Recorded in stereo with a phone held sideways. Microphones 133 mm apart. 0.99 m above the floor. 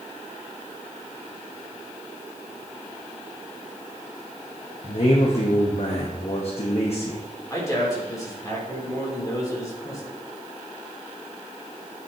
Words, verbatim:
The name of the old man was De Lacy. I doubt if Missus Packard more than knows of his present.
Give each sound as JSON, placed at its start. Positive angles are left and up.
{"t": 4.8, "sound": "a man speaking", "side_deg": 50, "distance_m": 1.1}
{"t": 7.5, "sound": "a man speaking", "side_deg": 25, "distance_m": 3.0}